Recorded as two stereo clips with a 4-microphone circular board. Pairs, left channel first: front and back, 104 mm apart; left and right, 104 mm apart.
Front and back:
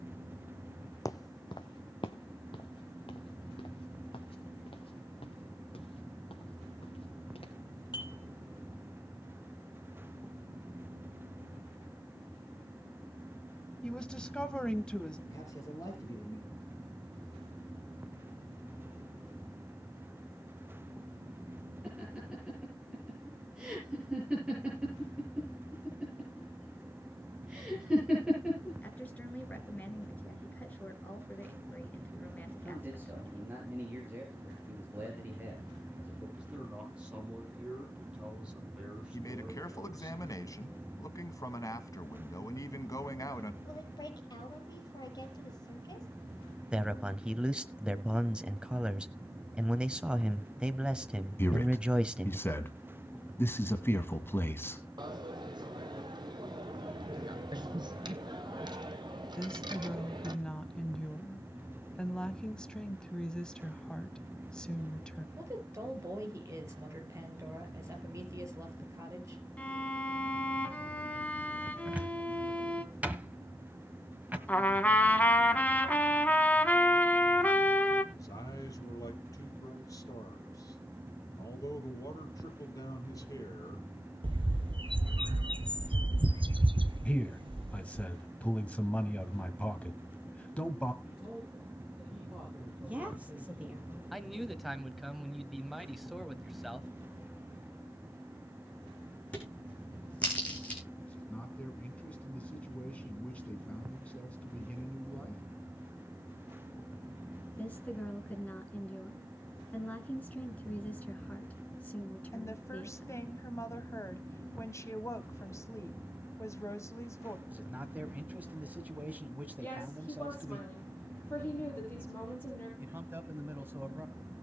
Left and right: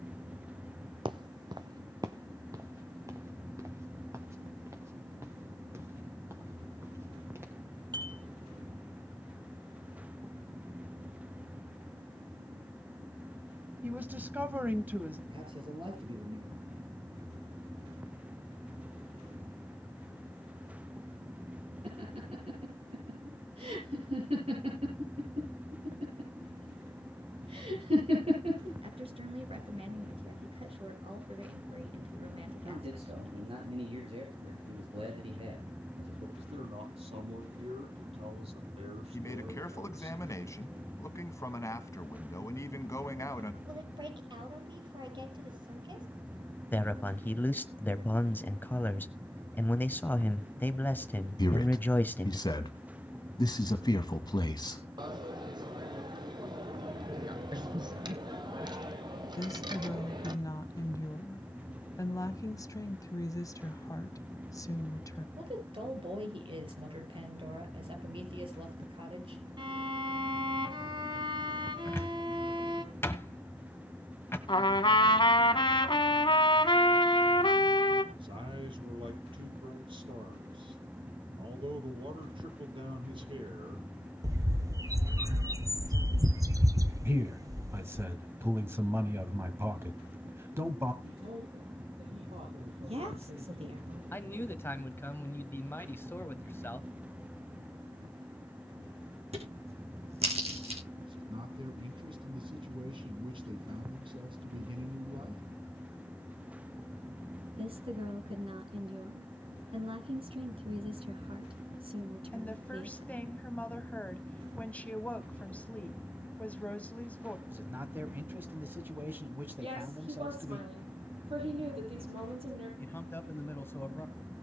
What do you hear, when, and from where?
1.1 s footsteps: 55° right, 0.6 m; by 7.5 s 25° right, 4 m
7.9 s dishes clattering: 45° right, 4.5 m
13.8 s a woman speaking: 60° right, 0.9 m
15.3 s a man speaking: 55° right, 5.5 m
21.8 s laughter: 100° right, 6.5 m
28.8 s a woman speaking: 75° right, 4 m
32.6 s a man speaking: 110° right, 4 m
36.4 s a man speaking: 100° right, 7.5 m
39.1 s a man speaking: 40° left, 1.6 m
43.6 s a woman speaking: 50° right, 5.5 m
46.7 s a man speaking: 115° left, 0.9 m
51.4 s a man speaking: 60° left, 1.5 m
55.0 s a dropped coin: 135° right, 1.1 m
59.4 s a woman speaking: 75° left, 1.2 m
65.4 s a woman speaking: 120° right, 5 m
69.6 s a violin: 70° right, 1.9 m
71.8 s a cupboard door: 125° left, 1.4 m
74.5 s a trumpet: 70° left, 1.2 m
78.1 s a man speaking: 55° right, 5.5 m
84.2 s a bird: 145° right, 0.9 m
87.0 s a man speaking: 60° right, 1.7 m
91.0 s a man speaking: 100° right, 7 m
92.8 s a woman speaking: 105° right, 5 m
94.1 s a man speaking: 90° left, 1.0 m
99.3 s a crack: 75° right, 4.5 m
101.0 s a man speaking: 75° right, 2.5 m
107.6 s a woman speaking: 75° right, 2.5 m
112.3 s a woman speaking: 25° left, 1.5 m
117.5 s a man speaking: 130° right, 1.6 m
119.6 s a woman speaking: 70° right, 6 m
122.8 s a man speaking: 135° left, 1.3 m